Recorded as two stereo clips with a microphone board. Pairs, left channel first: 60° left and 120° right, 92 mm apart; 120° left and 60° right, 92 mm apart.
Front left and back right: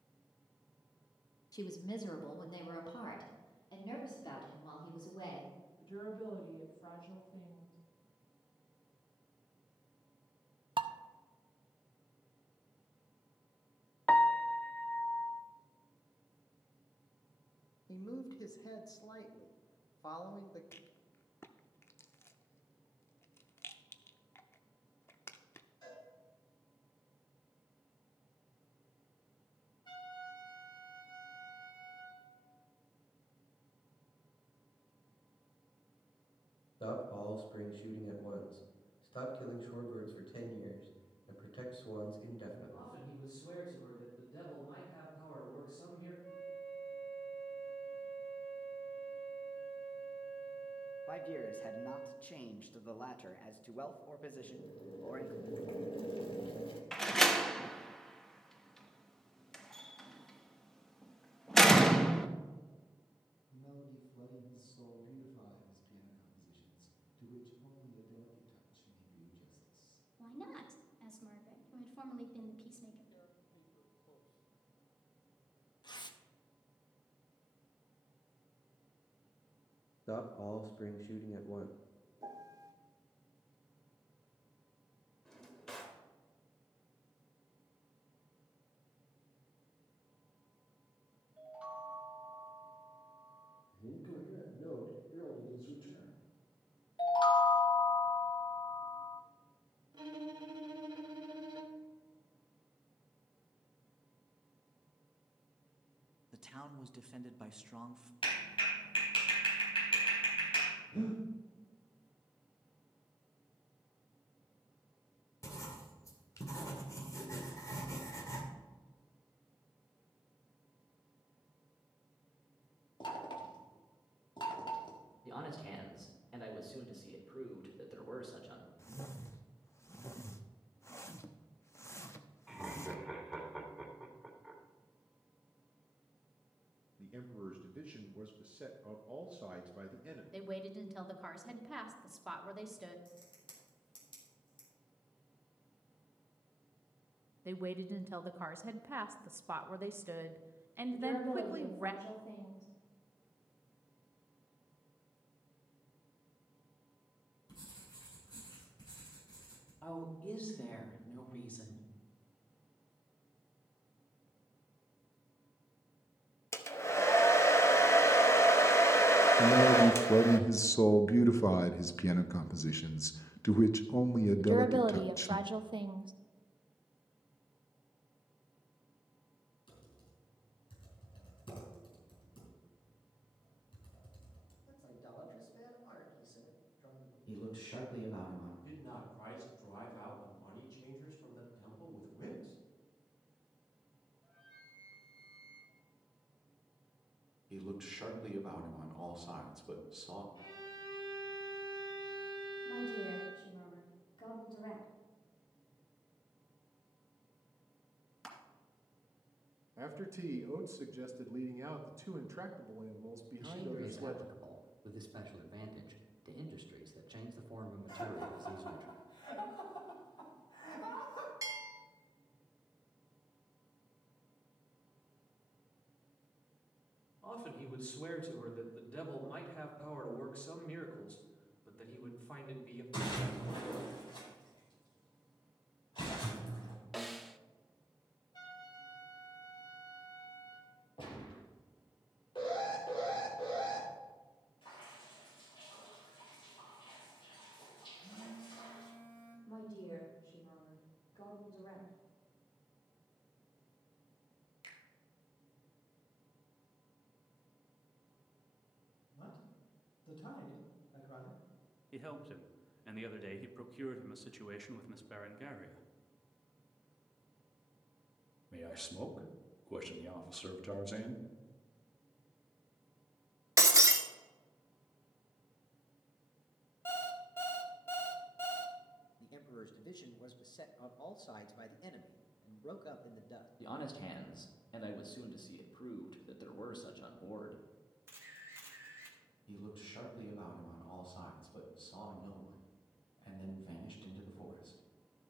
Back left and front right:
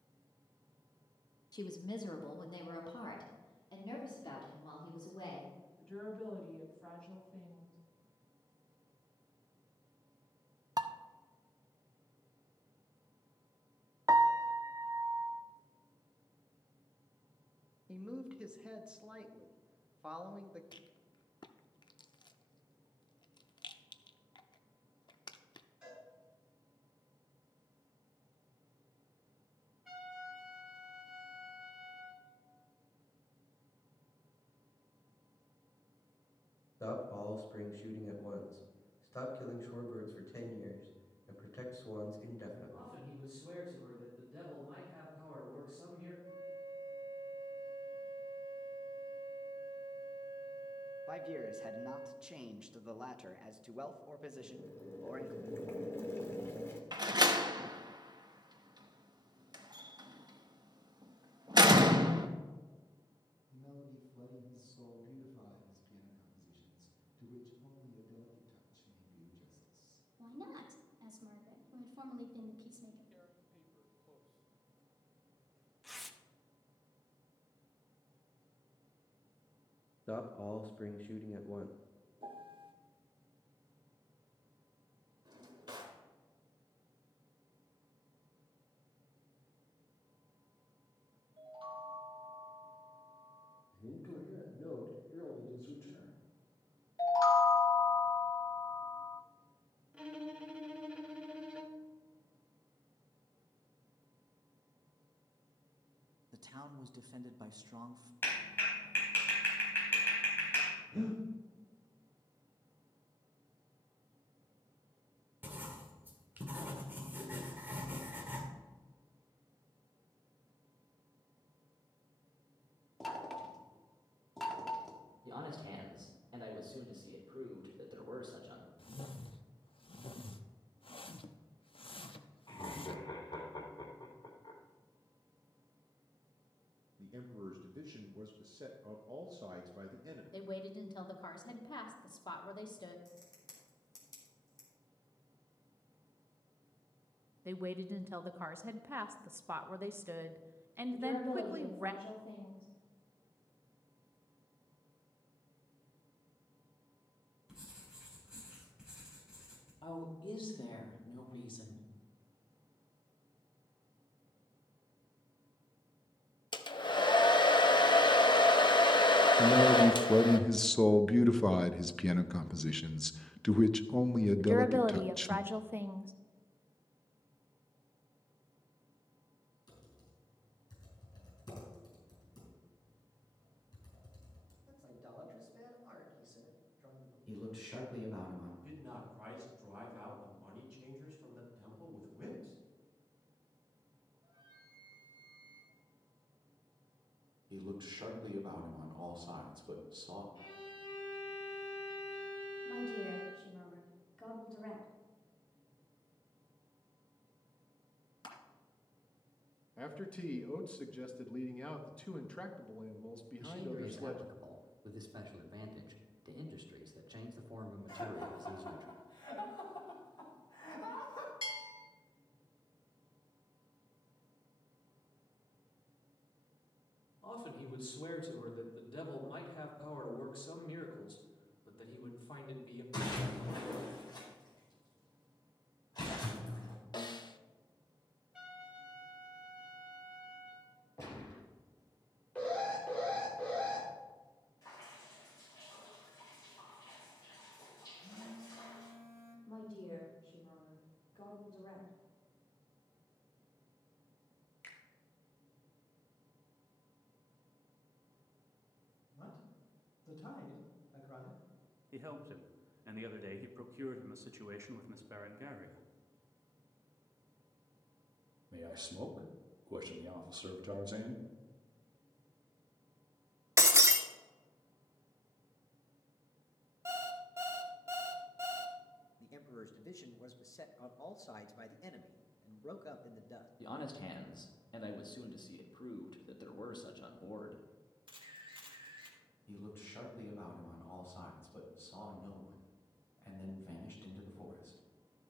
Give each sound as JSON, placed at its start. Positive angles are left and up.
{"t": 1.5, "sound": "a woman speaking", "azimuth_deg": 95, "distance_m": 0.8}
{"t": 5.8, "sound": "a woman speaking", "azimuth_deg": 40, "distance_m": 5.0}
{"t": 10.8, "sound": "dishes clattering", "azimuth_deg": -105, "distance_m": 0.6}
{"t": 14.1, "sound": "a piano", "azimuth_deg": -15, "distance_m": 0.6}
{"t": 17.9, "sound": "a woman speaking", "azimuth_deg": 20, "distance_m": 1.2}
{"t": 20.7, "sound": "a rattle", "azimuth_deg": 115, "distance_m": 0.6}
{"t": 25.8, "sound": "a cowbell", "azimuth_deg": 20, "distance_m": 5.0}
{"t": 29.9, "sound": "a trumpet", "azimuth_deg": 25, "distance_m": 4.5}
{"t": 36.8, "sound": "a man speaking", "azimuth_deg": 65, "distance_m": 3.5}
{"t": 42.7, "sound": "a man speaking", "azimuth_deg": 20, "distance_m": 5.0}
{"t": 46.2, "sound": "a flute", "azimuth_deg": -20, "distance_m": 3.0}
{"t": 51.1, "sound": "a man speaking", "azimuth_deg": 10, "distance_m": 0.9}
{"t": 54.4, "sound": "boiling", "azimuth_deg": 55, "distance_m": 1.5}
{"t": 56.9, "sound": "a door slam", "azimuth_deg": -25, "distance_m": 0.9}
{"t": 63.5, "sound": "a man speaking", "azimuth_deg": 75, "distance_m": 5.5}
{"t": 70.2, "sound": "a woman speaking", "azimuth_deg": -20, "distance_m": 2.5}
{"t": 73.1, "sound": "tearing paper", "azimuth_deg": 30, "distance_m": 0.8}
{"t": 80.1, "sound": "a man speaking", "azimuth_deg": 60, "distance_m": 0.7}
{"t": 82.2, "sound": "a piano", "azimuth_deg": -70, "distance_m": 0.8}
{"t": 85.2, "sound": "a drawer", "azimuth_deg": -25, "distance_m": 1.5}
{"t": 91.4, "sound": "a chime", "azimuth_deg": -45, "distance_m": 1.0}
{"t": 93.7, "sound": "a man speaking", "azimuth_deg": 60, "distance_m": 2.0}
{"t": 97.0, "sound": "a chime", "azimuth_deg": 80, "distance_m": 0.5}
{"t": 99.9, "sound": "a violin", "azimuth_deg": -135, "distance_m": 1.3}
{"t": 106.3, "sound": "a man speaking", "azimuth_deg": -40, "distance_m": 0.8}
{"t": 108.2, "sound": "a clap", "azimuth_deg": 55, "distance_m": 4.0}
{"t": 110.9, "sound": "breathing", "azimuth_deg": 35, "distance_m": 4.0}
{"t": 115.4, "sound": "writing", "azimuth_deg": 10, "distance_m": 2.0}
{"t": 123.0, "sound": "knocking", "azimuth_deg": 30, "distance_m": 1.6}
{"t": 125.2, "sound": "a man speaking", "azimuth_deg": -25, "distance_m": 3.5}
{"t": 128.8, "sound": "a whoosh", "azimuth_deg": 120, "distance_m": 0.7}
{"t": 132.5, "sound": "laughter", "azimuth_deg": 150, "distance_m": 3.0}
{"t": 137.0, "sound": "a man speaking", "azimuth_deg": -50, "distance_m": 0.9}
{"t": 140.3, "sound": "a woman speaking", "azimuth_deg": 155, "distance_m": 1.5}
{"t": 143.1, "sound": "a crack", "azimuth_deg": 80, "distance_m": 3.0}
{"t": 147.4, "sound": "a woman speaking", "azimuth_deg": -90, "distance_m": 0.7}
{"t": 150.9, "sound": "a woman speaking", "azimuth_deg": 110, "distance_m": 1.8}
{"t": 157.5, "sound": "writing", "azimuth_deg": 20, "distance_m": 4.5}
{"t": 159.8, "sound": "a woman speaking", "azimuth_deg": 130, "distance_m": 2.5}
{"t": 166.5, "sound": "a hair dryer", "azimuth_deg": 115, "distance_m": 0.8}
{"t": 169.4, "sound": "a man speaking", "azimuth_deg": 40, "distance_m": 0.6}
{"t": 174.4, "sound": "a woman speaking", "azimuth_deg": -120, "distance_m": 0.7}
{"t": 179.7, "sound": "typing on a keyboard", "azimuth_deg": 80, "distance_m": 5.0}
{"t": 184.7, "sound": "a man speaking", "azimuth_deg": 20, "distance_m": 5.0}
{"t": 187.3, "sound": "a man speaking", "azimuth_deg": 30, "distance_m": 3.5}
{"t": 188.6, "sound": "a man speaking", "azimuth_deg": 20, "distance_m": 6.0}
{"t": 194.2, "sound": "a flute", "azimuth_deg": -25, "distance_m": 2.5}
{"t": 197.5, "sound": "a man speaking", "azimuth_deg": -35, "distance_m": 2.5}
{"t": 200.3, "sound": "a violin", "azimuth_deg": 90, "distance_m": 4.5}
{"t": 202.7, "sound": "a woman speaking", "azimuth_deg": 40, "distance_m": 2.5}
{"t": 208.2, "sound": "crushing", "azimuth_deg": 145, "distance_m": 2.0}
{"t": 209.8, "sound": "a man speaking", "azimuth_deg": -165, "distance_m": 1.2}
{"t": 213.4, "sound": "a man speaking", "azimuth_deg": -90, "distance_m": 1.8}
{"t": 217.9, "sound": "laughter", "azimuth_deg": 85, "distance_m": 4.5}
{"t": 221.4, "sound": "a bell", "azimuth_deg": -75, "distance_m": 1.1}
{"t": 227.2, "sound": "a man speaking", "azimuth_deg": 135, "distance_m": 2.5}
{"t": 232.9, "sound": "a splash", "azimuth_deg": 80, "distance_m": 4.5}
{"t": 236.9, "sound": "a snare drum", "azimuth_deg": 150, "distance_m": 0.6}
{"t": 238.3, "sound": "a trumpet", "azimuth_deg": 20, "distance_m": 3.0}
{"t": 241.0, "sound": "a gunshot", "azimuth_deg": 60, "distance_m": 5.0}
{"t": 242.3, "sound": "an alarm", "azimuth_deg": 45, "distance_m": 3.5}
{"t": 244.6, "sound": "dripping", "azimuth_deg": 70, "distance_m": 4.5}
{"t": 247.9, "sound": "a phone buzzing", "azimuth_deg": 5, "distance_m": 4.5}
{"t": 249.4, "sound": "a woman speaking", "azimuth_deg": 80, "distance_m": 2.5}
{"t": 254.6, "sound": "a finger snap", "azimuth_deg": 55, "distance_m": 2.0}
{"t": 259.1, "sound": "a man speaking", "azimuth_deg": 70, "distance_m": 4.0}
{"t": 261.9, "sound": "a man speaking", "azimuth_deg": -30, "distance_m": 1.1}
{"t": 268.5, "sound": "a man speaking", "azimuth_deg": -25, "distance_m": 1.7}
{"t": 273.6, "sound": "breaking glass", "azimuth_deg": -95, "distance_m": 1.1}
{"t": 276.9, "sound": "an alarm clock", "azimuth_deg": 0, "distance_m": 1.3}
{"t": 279.2, "sound": "a man speaking", "azimuth_deg": 80, "distance_m": 1.0}
{"t": 283.6, "sound": "a man speaking", "azimuth_deg": 90, "distance_m": 1.2}
{"t": 288.1, "sound": "a camera shutter", "azimuth_deg": -60, "distance_m": 2.0}
{"t": 289.5, "sound": "a man speaking", "azimuth_deg": 55, "distance_m": 5.0}